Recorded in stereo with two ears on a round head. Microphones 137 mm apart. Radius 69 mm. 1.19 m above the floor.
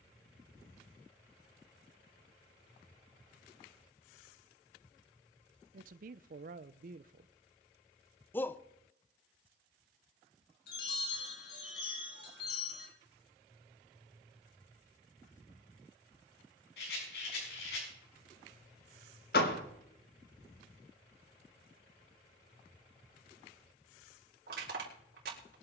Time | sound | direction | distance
5.7 | a man speaking | 60° right (ahead or behind) | 0.6 m
8.3 | a shout | 15° left (ahead or behind) | 0.7 m
10.7 | a chime | 80° left | 4.5 m
16.8 | a rattle | 75° left (ahead or behind) | 6.5 m
19.3 | a door slam | 65° left (ahead or behind) | 1.7 m
24.5 | crushing | 65° right (ahead or behind) | 4 m